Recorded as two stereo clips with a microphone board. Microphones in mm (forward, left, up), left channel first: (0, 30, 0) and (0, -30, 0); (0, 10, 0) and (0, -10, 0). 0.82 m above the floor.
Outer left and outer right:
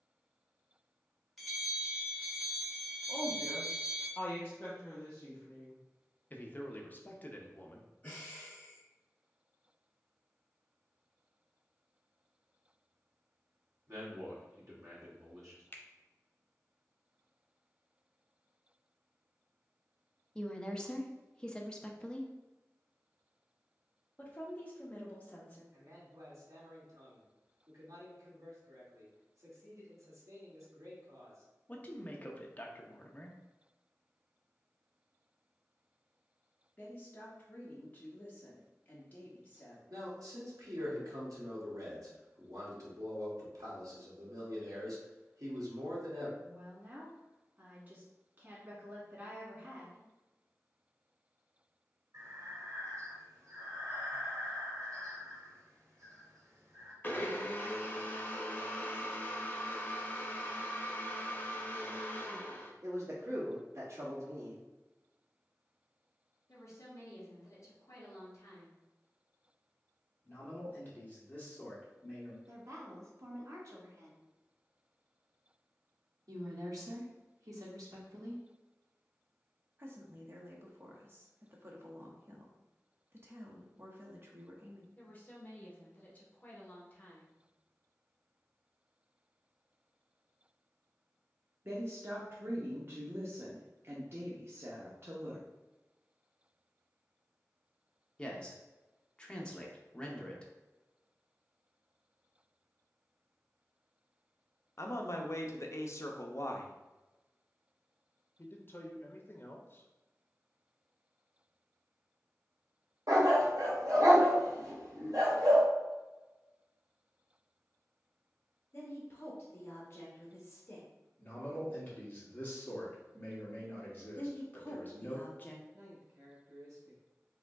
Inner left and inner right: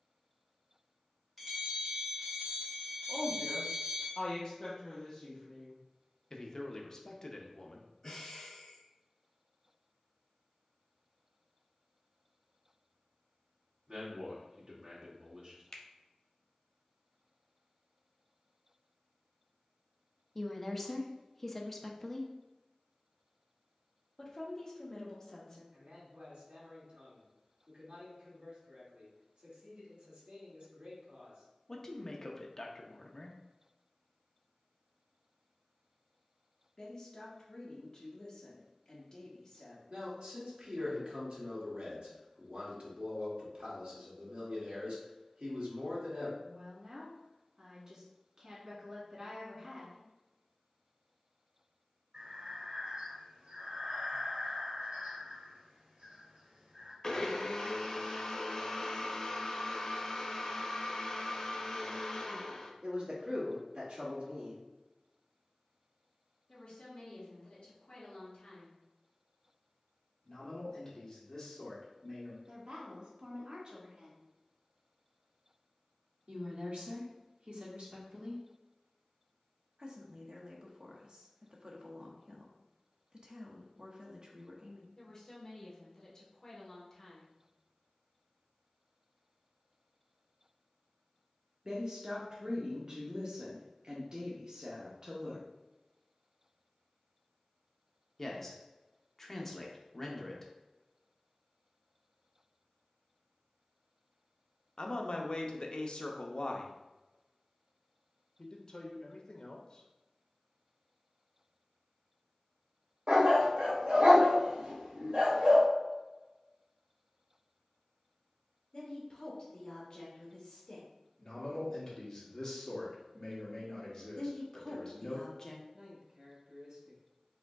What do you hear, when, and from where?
1.4 s a bell: 5° left (ahead or behind), 1.5 m
3.1 s a woman speaking: 25° left (ahead or behind), 0.9 m
6.3 s a man speaking: 30° left (ahead or behind), 0.6 m
8.0 s breathing: 25° left (ahead or behind), 1.5 m
13.9 s a man speaking: 65° right (ahead or behind), 1.6 m
15.7 s a finger snap: 35° left (ahead or behind), 0.6 m
20.4 s a woman speaking: 15° left (ahead or behind), 0.6 m
24.2 s a woman speaking: 25° left (ahead or behind), 1.1 m
25.7 s a man speaking: 65° right (ahead or behind), 1.5 m
31.7 s a man speaking: 25° left (ahead or behind), 0.7 m
36.8 s a woman speaking: 30° left (ahead or behind), 1.3 m
39.9 s a man speaking: 70° right (ahead or behind), 1.6 m
46.4 s a woman speaking: 30° right (ahead or behind), 1.5 m
52.1 s breathing: 75° right (ahead or behind), 1.4 m
57.0 s a blender: 30° left (ahead or behind), 0.7 m
62.8 s a man speaking: 60° right (ahead or behind), 1.5 m
66.5 s a woman speaking: 65° left (ahead or behind), 1.9 m
70.2 s a man speaking: 30° left (ahead or behind), 2.0 m
72.5 s a woman speaking: 55° right (ahead or behind), 1.2 m
76.3 s a woman speaking: 75° right (ahead or behind), 1.4 m
79.8 s a woman speaking: 40° right (ahead or behind), 0.9 m
85.0 s a woman speaking: 25° left (ahead or behind), 1.1 m
91.7 s a woman speaking: 40° right (ahead or behind), 0.8 m
98.2 s a man speaking: 15° left (ahead or behind), 0.7 m
104.8 s a man speaking: 55° left (ahead or behind), 0.6 m
108.4 s a man speaking: 40° left (ahead or behind), 0.5 m
113.1 s a dog barking: 85° right, 1.5 m
118.7 s a woman speaking: 40° left (ahead or behind), 1.0 m
121.2 s a man speaking: 30° left (ahead or behind), 1.7 m
124.2 s a woman speaking: 30° left (ahead or behind), 0.8 m
125.7 s a man speaking: 50° right (ahead or behind), 1.8 m